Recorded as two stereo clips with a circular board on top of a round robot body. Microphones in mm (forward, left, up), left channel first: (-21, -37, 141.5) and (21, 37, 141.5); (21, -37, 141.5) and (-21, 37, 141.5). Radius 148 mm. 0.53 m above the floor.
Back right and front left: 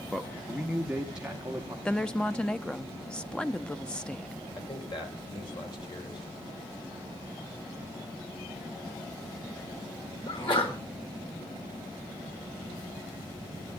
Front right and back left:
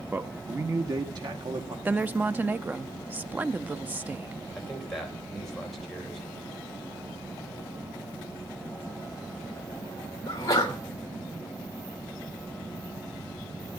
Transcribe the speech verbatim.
but we knew they'd tackle it. Then there's Montenegro. Splendid little state. I think that means lots of years.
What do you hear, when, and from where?
0.1 s a man speaking: 160° left, 1.1 m; by 1.8 s 135° left, 2.5 m
1.9 s a woman speaking: 170° left, 0.7 m
4.5 s a man speaking: 145° right, 3.5 m
10.3 s a sneeze: 115° right, 4 m